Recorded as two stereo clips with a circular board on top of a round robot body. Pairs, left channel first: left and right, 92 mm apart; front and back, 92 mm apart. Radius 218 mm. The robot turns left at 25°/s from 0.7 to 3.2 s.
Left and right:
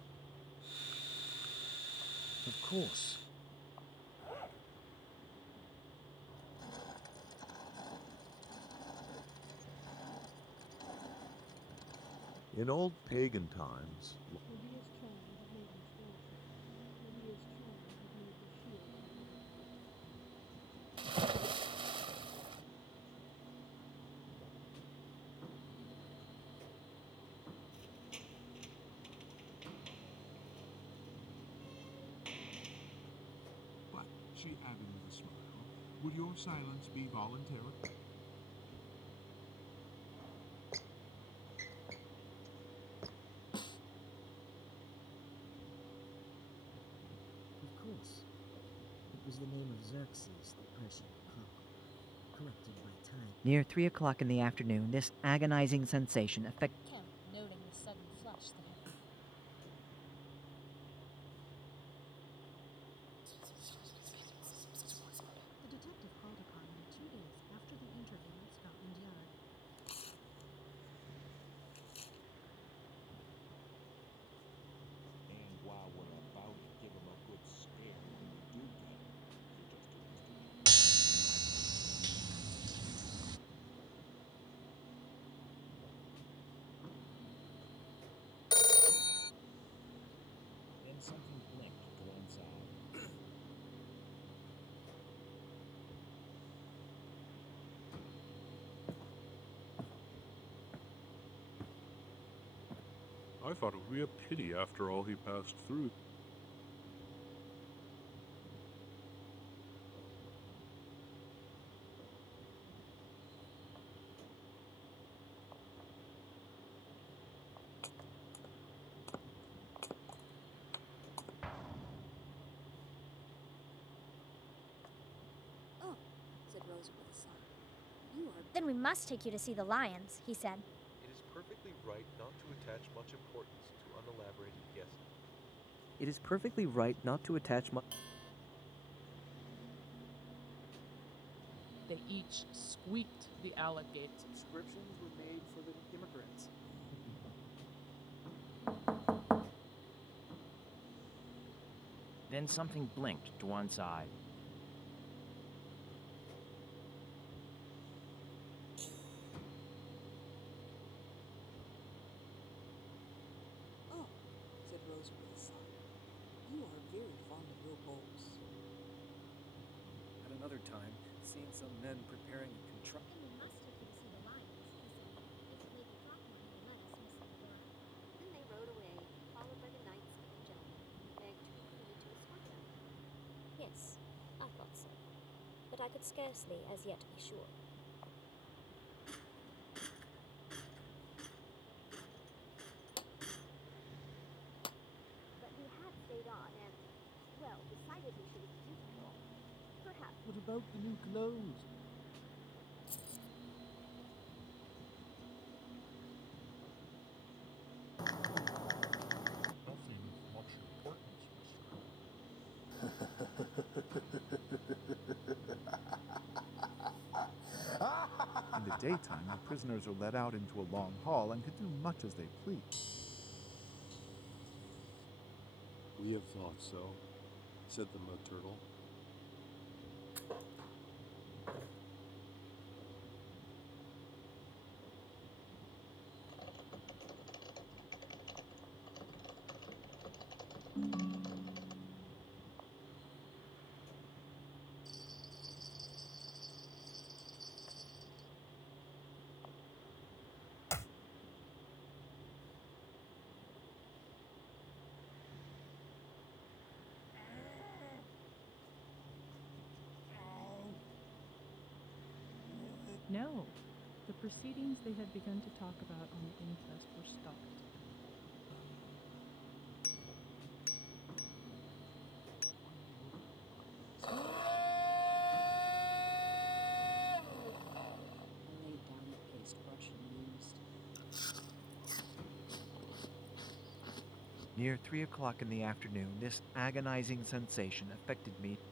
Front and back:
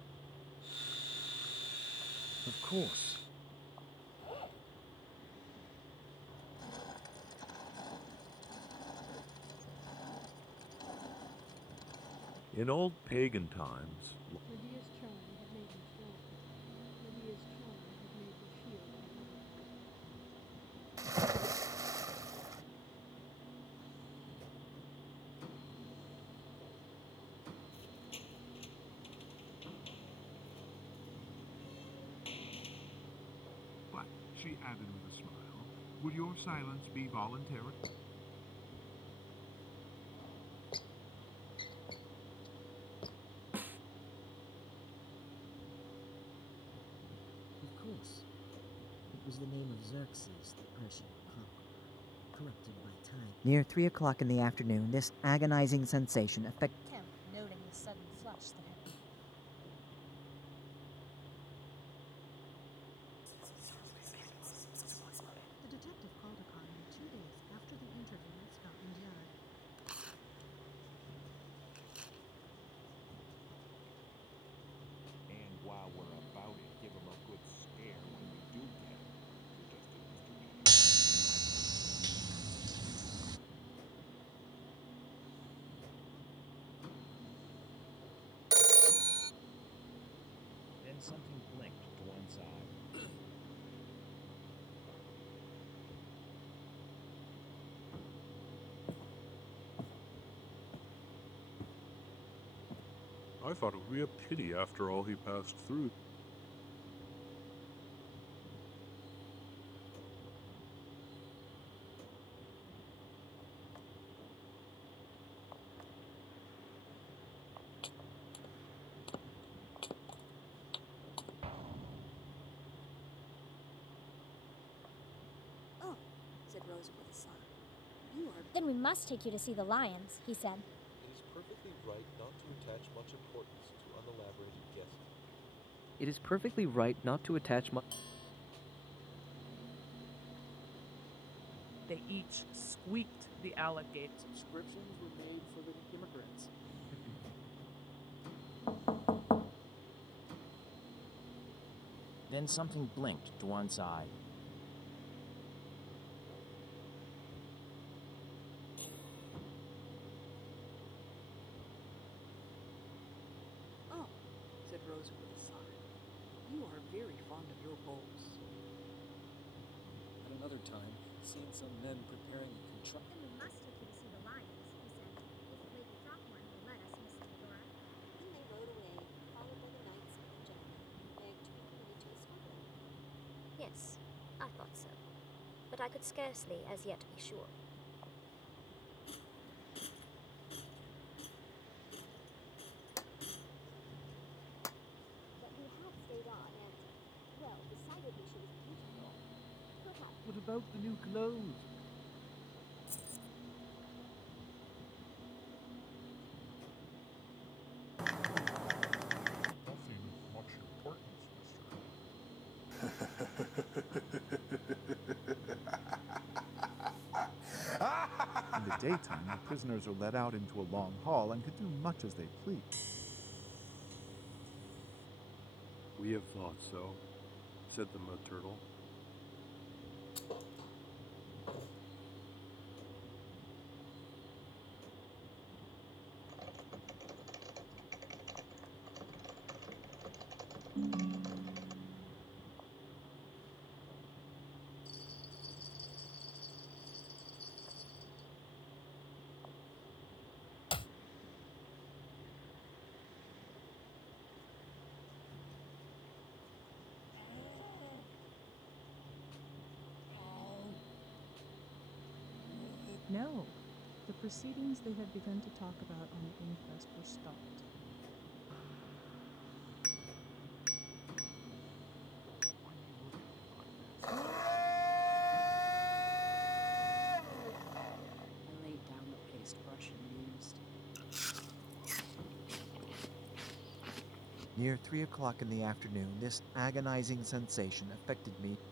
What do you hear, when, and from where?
2.5 s a man speaking: 125° left; by 3.2 s 105° left
4.2 s a zipper: 25° left
6.3 s crushing: 45° left
12.5 s a man speaking: 60° left
14.5 s a woman speaking: 95° left
21.0 s a splash: 125° right
27.7 s a squeak: 10° right
33.9 s a man speaking: 75° left
37.8 s a squeak: 30° right
43.5 s a snare drum: 110° left
47.6 s a man speaking: 45° left
53.4 s a man speaking: 20° right
56.9 s a woman speaking: 125° left
58.9 s a snare drum: 25° right
63.3 s whispering: 65° right
65.6 s a woman speaking: 50° left
69.8 s tearing paper: 100° left
75.3 s a man speaking: 70° left
80.7 s a chime: 135° right
88.5 s a phone ringing: 130° left
90.8 s a man speaking: 100° left
92.9 s throat clearing: 35° left
98.9 s footsteps: 35° left; by 102.9 s 20° right
103.4 s a man speaking: 40° left
117.8 s chopping: 25° left
121.4 s an explosion: straight behind
125.8 s a woman speaking: 55° right
128.5 s a woman speaking: straight ahead
131.0 s a man speaking: 10° left
136.0 s a man speaking: 55° left
137.9 s a bell: 15° right
141.9 s a woman speaking: 120° right
144.2 s a man speaking: 35° left
146.7 s laughter: 85° left
148.7 s knocking: 5° right
152.3 s a man speaking: 15° left
158.8 s a chime: 75° right
163.9 s a woman speaking: 105° left
170.2 s a man speaking: 25° right
173.1 s a woman speaking: 60° left
178.2 s a woman speaking: 15° right
183.6 s a woman speaking: 85° left
189.1 s a rattle: 5° left
193.0 s a drawer: 60° left
195.4 s a woman speaking: 15° left
200.2 s a man speaking: 75° left
202.9 s keys jangling: 65° left
208.0 s typing on a keyboard: 100° left
209.6 s a man speaking: 55° right
212.7 s laughter: 90° left
218.6 s a man speaking: 135° left
222.7 s a chime: 115° left
226.0 s a man speaking: 70° left
230.2 s a thud: 20° right
236.3 s typing on a keyboard: 130° left
240.8 s a ringtone: 155° left
244.8 s a bell: straight ahead
250.7 s a clap: 25° left
257.1 s a shout: 25° left
263.1 s a woman speaking: 155° left
268.5 s a bicycle bell: 100° left
272.6 s a man speaking: 110° left
274.0 s a blender: 55° left
278.5 s a woman speaking: 95° right
280.9 s chewing: 95° left
284.6 s a man speaking: 160° left